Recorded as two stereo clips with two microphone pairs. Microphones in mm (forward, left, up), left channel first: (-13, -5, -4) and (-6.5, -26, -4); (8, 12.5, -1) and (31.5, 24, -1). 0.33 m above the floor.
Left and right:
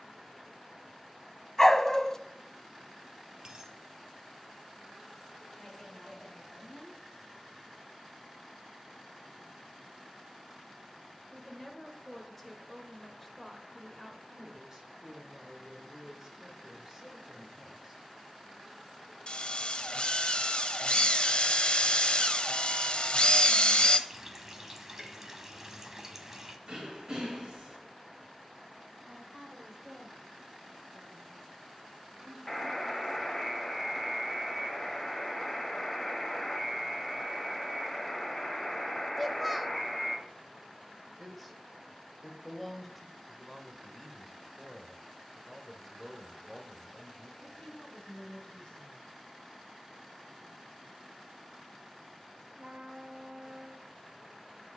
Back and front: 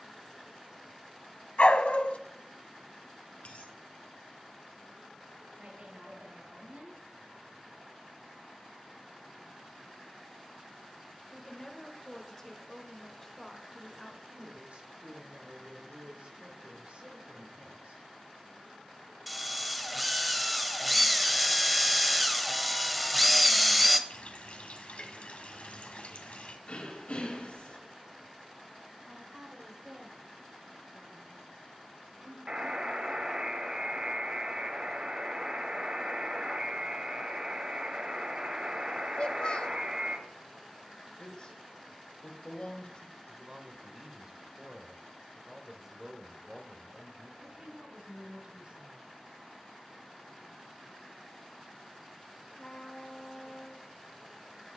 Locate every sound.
1.6 s a dog barking: 175° left, 0.6 m
3.5 s a dropped coin: 135° right, 2.5 m
5.6 s a woman speaking: 45° left, 5.5 m
11.3 s a woman speaking: 175° left, 1.4 m
14.3 s a woman speaking: straight ahead, 4 m
19.3 s a drill: 115° left, 1.0 m
24.1 s a running tap: 140° right, 1.6 m
26.7 s throat clearing: 130° right, 4 m
29.1 s a man speaking: 5° right, 1.2 m
32.5 s a buzzer: 40° left, 1.7 m
39.2 s a child speaking: 155° right, 0.8 m
41.2 s a man speaking: 160° right, 1.6 m
43.3 s a man speaking: 20° left, 0.9 m
47.4 s a woman speaking: 65° left, 3.5 m
52.6 s a trumpet: 115° right, 1.2 m